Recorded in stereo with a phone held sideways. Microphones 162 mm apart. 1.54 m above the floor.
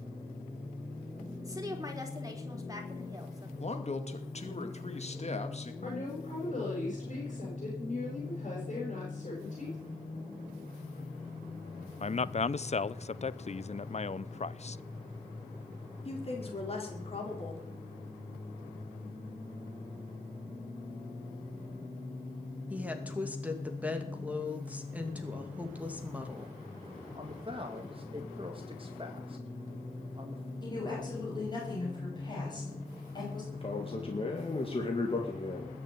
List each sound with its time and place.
1.4 s a woman speaking: 20° right (ahead or behind), 3.5 m
3.6 s a man speaking: 45° left (ahead or behind), 2 m
5.8 s a woman speaking: 40° left (ahead or behind), 7.5 m
12.0 s a man speaking: 45° left (ahead or behind), 0.6 m
16.1 s a woman speaking: 40° left (ahead or behind), 5 m
22.7 s a woman speaking: 10° right (ahead or behind), 2.5 m
27.1 s a man speaking: 35° right (ahead or behind), 1.8 m
30.6 s a woman speaking: 25° left (ahead or behind), 8 m
33.5 s a man speaking: 35° left (ahead or behind), 2 m